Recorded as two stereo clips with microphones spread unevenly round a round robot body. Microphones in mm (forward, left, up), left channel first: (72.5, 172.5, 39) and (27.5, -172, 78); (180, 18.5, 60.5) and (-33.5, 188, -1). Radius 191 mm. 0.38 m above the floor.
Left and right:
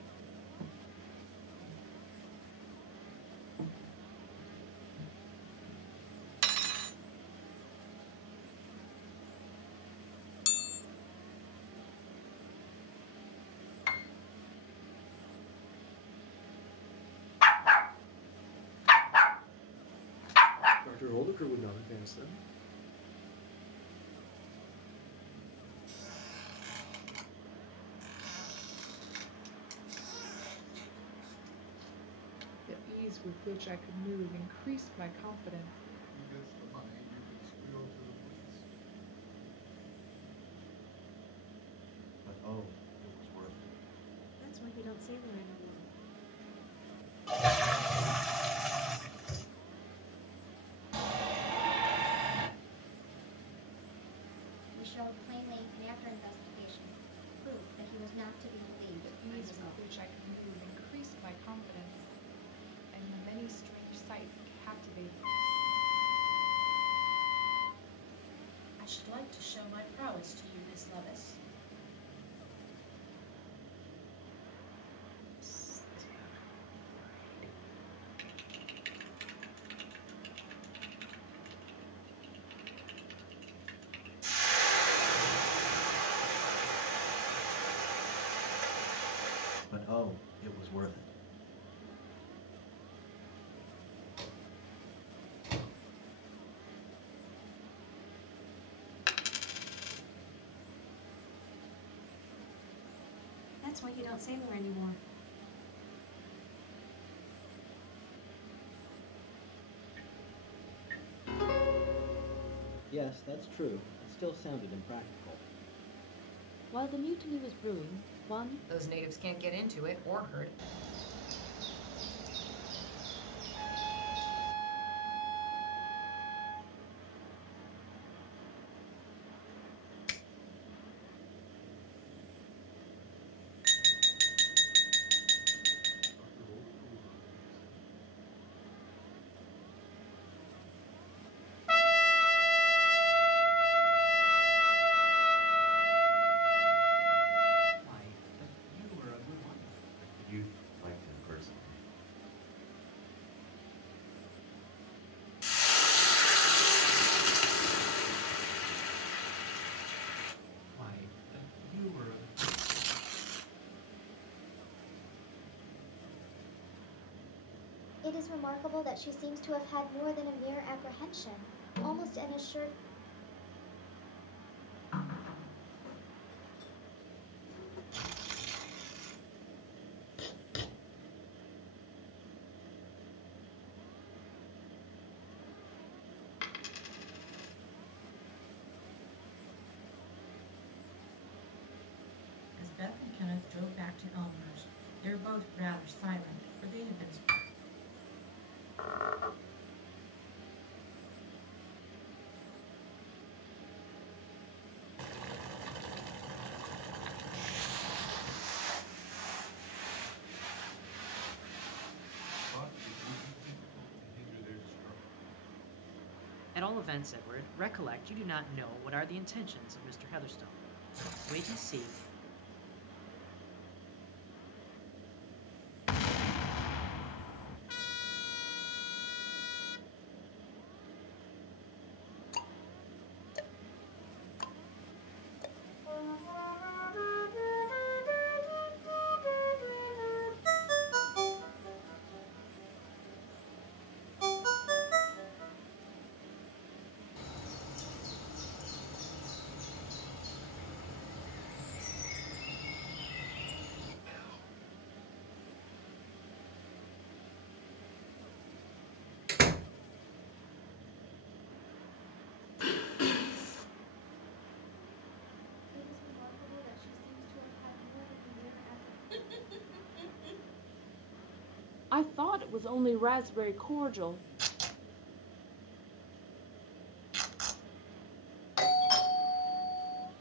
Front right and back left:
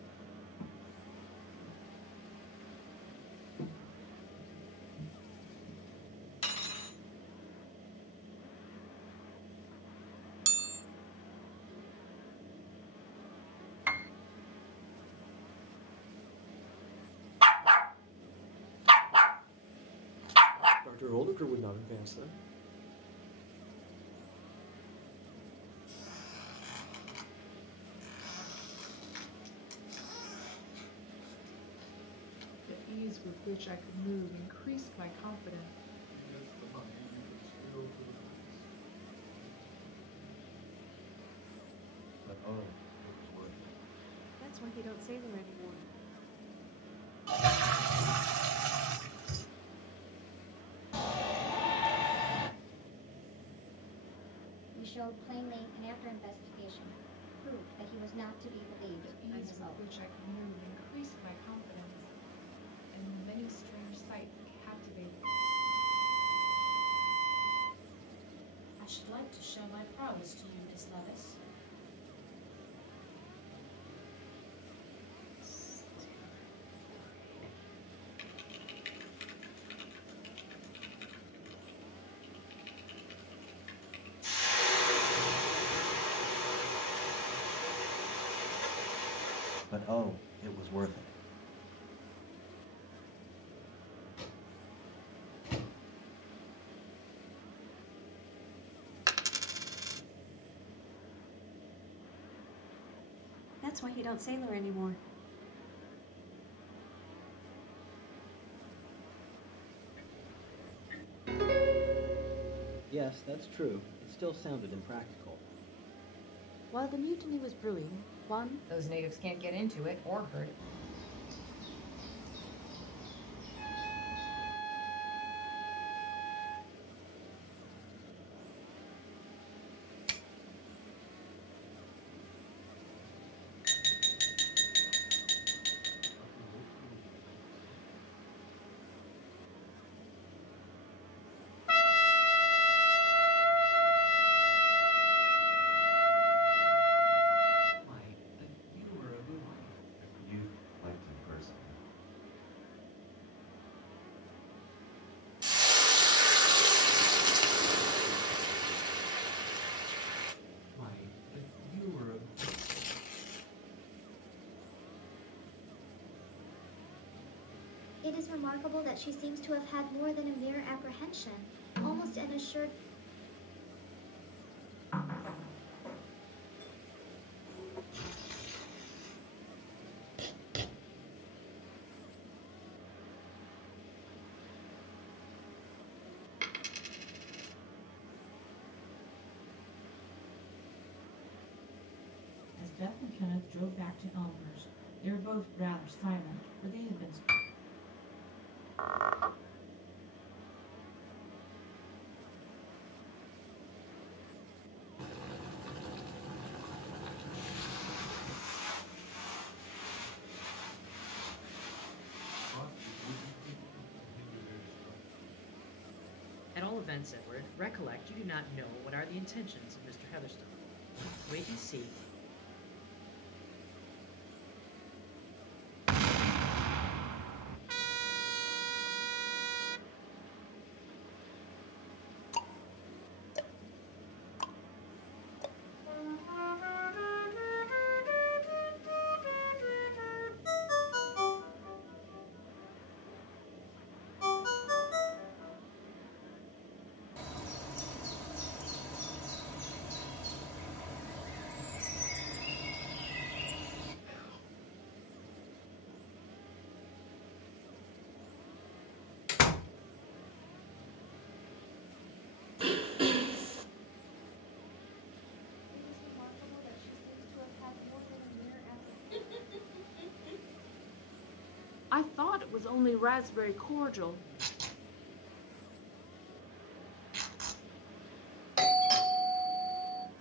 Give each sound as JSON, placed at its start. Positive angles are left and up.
{"t": 0.6, "sound": "footsteps", "azimuth_deg": -80, "distance_m": 1.5}
{"t": 6.4, "sound": "cutlery clinking", "azimuth_deg": -115, "distance_m": 1.1}
{"t": 10.5, "sound": "a chime", "azimuth_deg": 90, "distance_m": 0.7}
{"t": 13.9, "sound": "a piano", "azimuth_deg": 60, "distance_m": 0.7}
{"t": 17.4, "sound": "a dog barking", "azimuth_deg": 70, "distance_m": 1.3}
{"t": 20.9, "sound": "a man speaking", "azimuth_deg": 115, "distance_m": 1.3}
{"t": 25.9, "sound": "a squeak", "azimuth_deg": -80, "distance_m": 6.0}
{"t": 32.7, "sound": "a woman speaking", "azimuth_deg": -45, "distance_m": 1.3}
{"t": 36.0, "sound": "a man speaking", "azimuth_deg": -70, "distance_m": 3.5}
{"t": 42.2, "sound": "a man speaking", "azimuth_deg": -75, "distance_m": 4.5}
{"t": 44.4, "sound": "a woman speaking", "azimuth_deg": 75, "distance_m": 1.2}
{"t": 47.3, "sound": "a toilet flushing", "azimuth_deg": 170, "distance_m": 0.9}
{"t": 50.9, "sound": "a shout", "azimuth_deg": -75, "distance_m": 4.5}
{"t": 54.7, "sound": "a woman speaking", "azimuth_deg": -85, "distance_m": 6.0}
{"t": 59.0, "sound": "a woman speaking", "azimuth_deg": -90, "distance_m": 2.5}
{"t": 65.2, "sound": "a trumpet", "azimuth_deg": 70, "distance_m": 0.7}
{"t": 68.8, "sound": "a woman speaking", "azimuth_deg": -85, "distance_m": 7.0}
{"t": 75.4, "sound": "whispering", "azimuth_deg": -95, "distance_m": 5.5}
{"t": 78.2, "sound": "typing on a keyboard", "azimuth_deg": -75, "distance_m": 5.5}
{"t": 84.2, "sound": "frying", "azimuth_deg": -90, "distance_m": 6.5}
{"t": 89.7, "sound": "a man speaking", "azimuth_deg": 45, "distance_m": 2.5}
{"t": 94.2, "sound": "a microwave", "azimuth_deg": -115, "distance_m": 3.5}
{"t": 99.1, "sound": "a dropped coin", "azimuth_deg": 65, "distance_m": 1.1}
{"t": 103.6, "sound": "a woman speaking", "azimuth_deg": 45, "distance_m": 3.0}
{"t": 110.0, "sound": "ticking", "azimuth_deg": -95, "distance_m": 4.0}
{"t": 111.3, "sound": "a piano", "azimuth_deg": 105, "distance_m": 1.0}
{"t": 112.9, "sound": "a man speaking", "azimuth_deg": 120, "distance_m": 0.9}
{"t": 116.7, "sound": "a woman speaking", "azimuth_deg": 50, "distance_m": 0.9}
{"t": 118.7, "sound": "a woman speaking", "azimuth_deg": -140, "distance_m": 1.5}
{"t": 120.6, "sound": "a bird", "azimuth_deg": -125, "distance_m": 0.7}
{"t": 123.5, "sound": "a trumpet", "azimuth_deg": -90, "distance_m": 5.0}
{"t": 130.1, "sound": "a finger snap", "azimuth_deg": 100, "distance_m": 1.0}
{"t": 133.6, "sound": "tapping", "azimuth_deg": -80, "distance_m": 4.0}
{"t": 136.2, "sound": "a man speaking", "azimuth_deg": -75, "distance_m": 5.0}
{"t": 141.7, "sound": "a trumpet", "azimuth_deg": -5, "distance_m": 1.8}
{"t": 147.8, "sound": "a man speaking", "azimuth_deg": -85, "distance_m": 3.5}
{"t": 150.2, "sound": "a man speaking", "azimuth_deg": -70, "distance_m": 2.5}
{"t": 155.4, "sound": "frying", "azimuth_deg": 90, "distance_m": 1.6}
{"t": 160.7, "sound": "a man speaking", "azimuth_deg": -90, "distance_m": 5.5}
{"t": 162.4, "sound": "tearing paper", "azimuth_deg": -100, "distance_m": 0.6}
{"t": 168.0, "sound": "a woman speaking", "azimuth_deg": 10, "distance_m": 2.5}
{"t": 171.8, "sound": "a snare drum", "azimuth_deg": 20, "distance_m": 3.0}
{"t": 174.9, "sound": "a running tap", "azimuth_deg": 55, "distance_m": 0.7}
{"t": 177.9, "sound": "tearing paper", "azimuth_deg": -115, "distance_m": 1.7}
{"t": 180.2, "sound": "writing", "azimuth_deg": 110, "distance_m": 1.7}
{"t": 186.4, "sound": "a dropped coin", "azimuth_deg": 80, "distance_m": 2.5}
{"t": 192.6, "sound": "a woman speaking", "azimuth_deg": -115, "distance_m": 4.5}
{"t": 197.3, "sound": "a piano", "azimuth_deg": -140, "distance_m": 1.7}
{"t": 198.8, "sound": "a squeak", "azimuth_deg": 150, "distance_m": 0.7}
{"t": 205.0, "sound": "boiling", "azimuth_deg": -135, "distance_m": 1.7}
{"t": 207.3, "sound": "footsteps", "azimuth_deg": -70, "distance_m": 0.6}
{"t": 212.5, "sound": "a man speaking", "azimuth_deg": -80, "distance_m": 4.0}
{"t": 216.6, "sound": "a man speaking", "azimuth_deg": -90, "distance_m": 1.0}
{"t": 220.9, "sound": "tearing paper", "azimuth_deg": -115, "distance_m": 4.0}
{"t": 225.9, "sound": "an explosion", "azimuth_deg": 120, "distance_m": 0.7}
{"t": 227.7, "sound": "a trumpet", "azimuth_deg": 135, "distance_m": 0.8}
{"t": 232.3, "sound": "ticking", "azimuth_deg": 35, "distance_m": 0.8}
{"t": 235.9, "sound": "a flute", "azimuth_deg": 5, "distance_m": 2.5}
{"t": 240.4, "sound": "a ringtone", "azimuth_deg": -90, "distance_m": 1.5}
{"t": 247.2, "sound": "a bird", "azimuth_deg": 50, "distance_m": 3.0}
{"t": 254.1, "sound": "whispering", "azimuth_deg": -95, "distance_m": 5.0}
{"t": 259.3, "sound": "a door slam", "azimuth_deg": -35, "distance_m": 0.8}
{"t": 262.6, "sound": "throat clearing", "azimuth_deg": 90, "distance_m": 1.5}
{"t": 265.7, "sound": "a woman speaking", "azimuth_deg": -50, "distance_m": 2.5}
{"t": 269.1, "sound": "laughter", "azimuth_deg": -105, "distance_m": 4.0}
{"t": 271.9, "sound": "a woman speaking", "azimuth_deg": -20, "distance_m": 0.9}
{"t": 274.4, "sound": "tearing paper", "azimuth_deg": -155, "distance_m": 1.1}
{"t": 278.6, "sound": "a doorbell", "azimuth_deg": 110, "distance_m": 2.0}